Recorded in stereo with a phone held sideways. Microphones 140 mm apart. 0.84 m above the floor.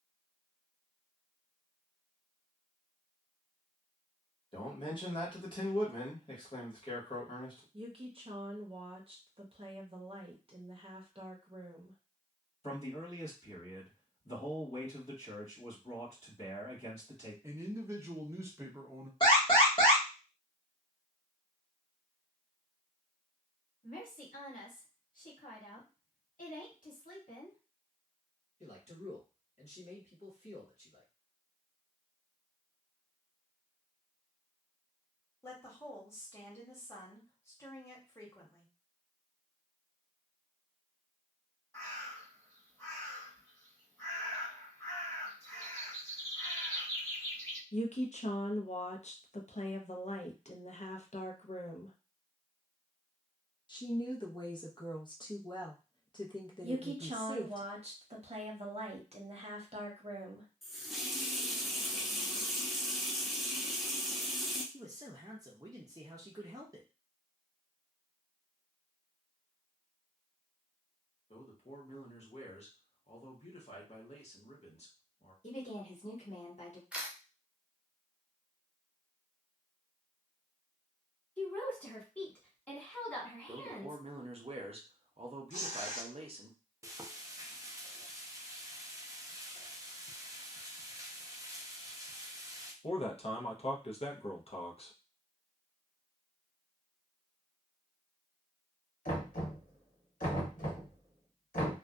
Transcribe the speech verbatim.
Don't mention that to the Tin Woodman, exclaimed the Scarecrow, Ernest. Yuki-chan watched the play of the light in the half-dark room. From the earliest period, the whole weight of the church was brought to bear against the take. An individual newspaper owner. Mercy on us, she cried out. It ain't to sleep in. She liked to rule, and she made people feel that she liked. Let the whole stand in the sun, stirring it frequently. Yuki-chan watched the play of the light in the half-dark room. She knew the ways of girls too well to think that Yuki it would be safe. Yuki-chan watched the play of the light in the half-dark room. He was so handsome, we didn't see how she could help it. Though the poor milliner's wares, although beautified by lace and ribbons, are... He began his new command by... De- She rose to her feet and held out her hands. Though the poor milliner's wares, although beautified by lace and... For that time, I talked as that girl talks.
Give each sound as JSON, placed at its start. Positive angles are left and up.
{"t": 4.5, "sound": "a man speaking", "side_deg": 35, "distance_m": 1.2}
{"t": 7.7, "sound": "a woman speaking", "side_deg": -40, "distance_m": 0.7}
{"t": 12.6, "sound": "a man speaking", "side_deg": 50, "distance_m": 1.6}
{"t": 17.4, "sound": "a man speaking", "side_deg": -20, "distance_m": 0.6}
{"t": 19.2, "sound": "an alarm", "side_deg": 30, "distance_m": 1.4}
{"t": 23.8, "sound": "a woman speaking", "side_deg": 70, "distance_m": 1.4}
{"t": 28.6, "sound": "a man speaking", "side_deg": 50, "distance_m": 1.4}
{"t": 35.4, "sound": "a woman speaking", "side_deg": 20, "distance_m": 1.0}
{"t": 41.7, "sound": "a bird", "side_deg": 15, "distance_m": 1.4}
{"t": 47.7, "sound": "a woman speaking", "side_deg": 55, "distance_m": 0.6}
{"t": 53.7, "sound": "a woman speaking", "side_deg": 35, "distance_m": 0.7}
{"t": 56.6, "sound": "a woman speaking", "side_deg": -50, "distance_m": 0.9}
{"t": 60.6, "sound": "a running tap", "side_deg": 0, "distance_m": 0.6}
{"t": 64.7, "sound": "a man speaking", "side_deg": -25, "distance_m": 0.6}
{"t": 71.3, "sound": "a man speaking", "side_deg": 50, "distance_m": 1.1}
{"t": 75.4, "sound": "a woman speaking", "side_deg": 55, "distance_m": 1.3}
{"t": 76.9, "sound": "a camera shutter", "side_deg": -10, "distance_m": 0.7}
{"t": 81.4, "sound": "a woman speaking", "side_deg": 10, "distance_m": 1.2}
{"t": 83.5, "sound": "a man speaking", "side_deg": -45, "distance_m": 0.7}
{"t": 85.5, "sound": "tearing paper", "side_deg": 60, "distance_m": 0.7}
{"t": 86.8, "sound": "frying", "side_deg": -20, "distance_m": 0.5}
{"t": 92.8, "sound": "a man speaking", "side_deg": 45, "distance_m": 0.5}
{"t": 99.0, "sound": "knocking", "side_deg": 65, "distance_m": 1.4}